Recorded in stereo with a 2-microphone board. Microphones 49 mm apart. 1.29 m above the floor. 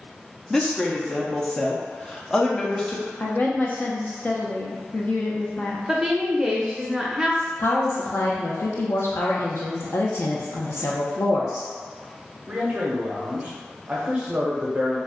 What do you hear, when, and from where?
0.5 s a woman speaking: 15° left (ahead or behind), 0.5 m
3.2 s a woman speaking: 35° left (ahead or behind), 0.6 m
5.9 s a woman speaking: 10° right (ahead or behind), 0.7 m
7.6 s a woman speaking: 55° left (ahead or behind), 0.7 m
12.5 s a man speaking: 25° right (ahead or behind), 0.8 m